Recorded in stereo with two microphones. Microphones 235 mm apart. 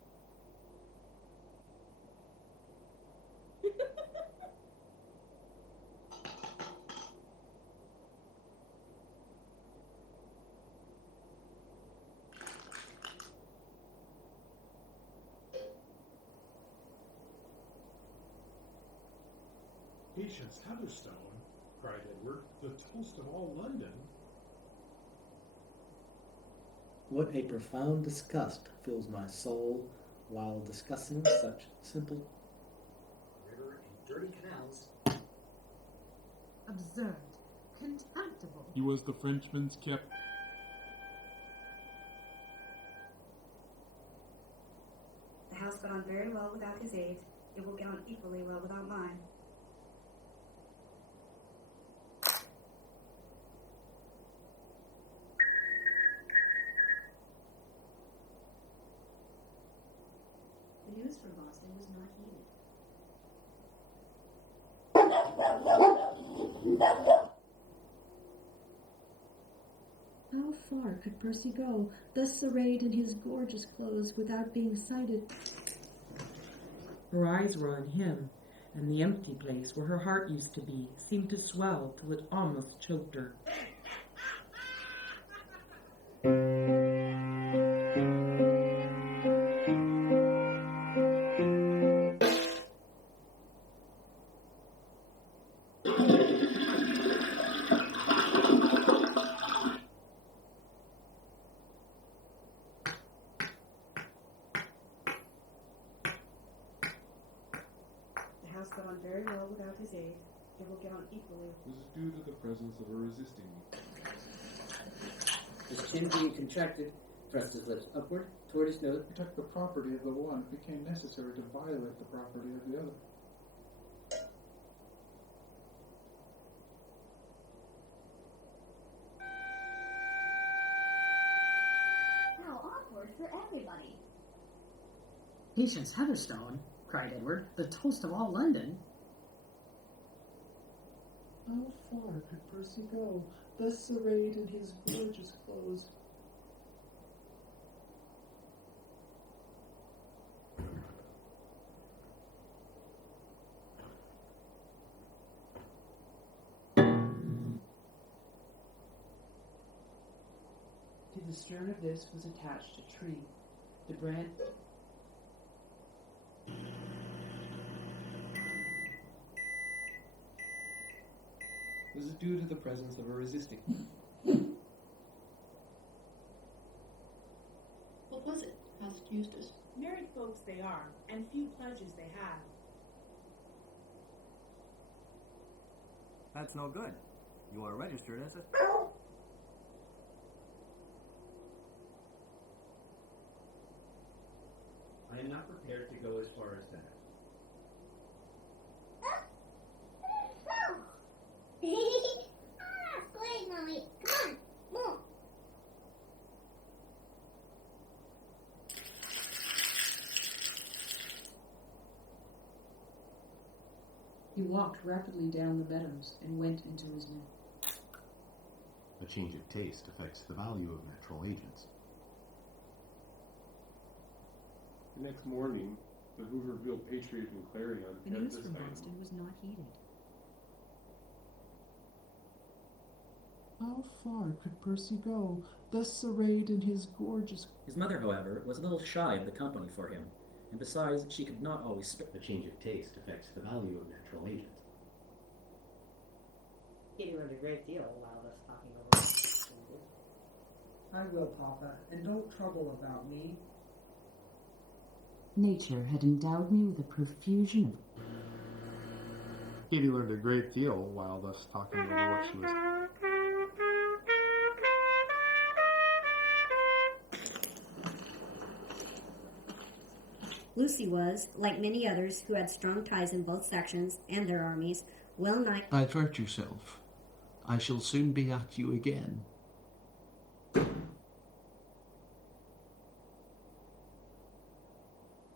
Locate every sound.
3.6 s a giggle: 25° right (ahead or behind), 1.4 m
6.1 s a dropped coin: 75° left (ahead or behind), 4 m
12.3 s crushing: 60° right (ahead or behind), 4.5 m
15.5 s a cowbell: 70° right (ahead or behind), 7.5 m
20.1 s a man speaking: 55° left (ahead or behind), 5 m
27.1 s a man speaking: centre (ahead or behind), 3.5 m
31.2 s a cowbell: 55° left (ahead or behind), 6.5 m
33.3 s a man speaking: 65° left (ahead or behind), 8.5 m
35.1 s a thud: 30° right (ahead or behind), 3 m
36.7 s a woman speaking: 15° right (ahead or behind), 1.8 m
38.8 s a man speaking: 20° right (ahead or behind), 1.1 m
40.1 s a trumpet: 55° right (ahead or behind), 3 m
45.5 s a woman speaking: 80° right, 8 m
52.2 s a camera shutter: 10° left (ahead or behind), 0.8 m
55.4 s an alarm: 30° right (ahead or behind), 1.2 m
60.9 s a woman speaking: 60° left (ahead or behind), 6.5 m
65.0 s a dog barking: 20° left (ahead or behind), 0.9 m
70.3 s a woman speaking: 40° right (ahead or behind), 2 m
75.3 s footsteps: 75° right (ahead or behind), 4.5 m; by 77.0 s 65° right (ahead or behind), 5 m
77.1 s a woman speaking: 55° left (ahead or behind), 2 m
83.5 s laughter: 65° left (ahead or behind), 8.5 m
86.2 s a piano: 35° left (ahead or behind), 3.5 m
92.2 s a snare drum: 50° left (ahead or behind), 5.5 m
95.8 s a toilet flushing: 60° left (ahead or behind), 1.6 m
102.8 s hammering: 65° left (ahead or behind), 4.5 m
108.4 s a woman speaking: 65° left (ahead or behind), 4.5 m
111.7 s a man speaking: 60° right (ahead or behind), 2.5 m
113.7 s chewing: 70° right (ahead or behind), 7 m
115.7 s a man speaking: 50° left (ahead or behind), 5 m
119.1 s a man speaking: 50° left (ahead or behind), 4.5 m
124.1 s a cowbell: 55° right (ahead or behind), 0.9 m
129.2 s a flute: 50° left (ahead or behind), 2.5 m
132.4 s a woman speaking: 20° left (ahead or behind), 4 m
135.6 s a man speaking: 15° left (ahead or behind), 2.5 m
141.5 s a woman speaking: 65° left (ahead or behind), 6 m
144.9 s a clunk: 60° right (ahead or behind), 3 m
150.6 s a thud: 60° left (ahead or behind), 7 m
156.8 s a piano: 50° right (ahead or behind), 1.5 m
161.1 s a woman speaking: 25° left (ahead or behind), 3.5 m
164.4 s a cowbell: 75° left (ahead or behind), 6.5 m
166.5 s a microwave: 35° left (ahead or behind), 1.8 m
171.9 s a man speaking: 50° right (ahead or behind), 3.5 m
173.7 s a whoosh: 25° right (ahead or behind), 1.8 m
178.1 s a woman speaking: 55° right (ahead or behind), 4.5 m
179.8 s a woman speaking: 50° left (ahead or behind), 4.5 m
186.3 s a man speaking: 10° left (ahead or behind), 1.0 m
188.5 s a dog barking: 55° right (ahead or behind), 5 m
195.1 s a man speaking: 70° left (ahead or behind), 5 m
199.0 s a child speaking: 5° left (ahead or behind), 3 m
204.1 s a camera shutter: 75° left (ahead or behind), 6.5 m
208.7 s crumpling: 65° left (ahead or behind), 4 m
214.4 s a woman speaking: 75° left (ahead or behind), 4.5 m
217.6 s a camera shutter: 5° left (ahead or behind), 2 m
219.0 s a man speaking: 20° left (ahead or behind), 1.1 m
224.9 s a man speaking: 15° left (ahead or behind), 3.5 m
228.1 s a woman speaking: 40° left (ahead or behind), 1.7 m
233.6 s a woman speaking: 20° left (ahead or behind), 1.3 m
237.7 s a man speaking: 55° right (ahead or behind), 2.5 m
242.1 s a man speaking: 65° right (ahead or behind), 3.5 m
247.0 s a man speaking: 75° right (ahead or behind), 4.5 m
248.9 s breaking glass: 15° right (ahead or behind), 0.9 m
250.9 s a woman speaking: 65° left (ahead or behind), 5 m
255.4 s a woman speaking: 20° right (ahead or behind), 1.1 m
258.0 s a microwave: 75° left (ahead or behind), 5.5 m
259.7 s a man speaking: 20° right (ahead or behind), 1.1 m
261.7 s a trumpet: 55° right (ahead or behind), 0.7 m
267.1 s footsteps: 50° right (ahead or behind), 1.1 m; by 270.4 s 70° right (ahead or behind), 3 m
270.6 s a woman speaking: 35° right (ahead or behind), 1.7 m
275.7 s a man speaking: centre (ahead or behind), 1.1 m
280.5 s a door slam: 80° left, 6 m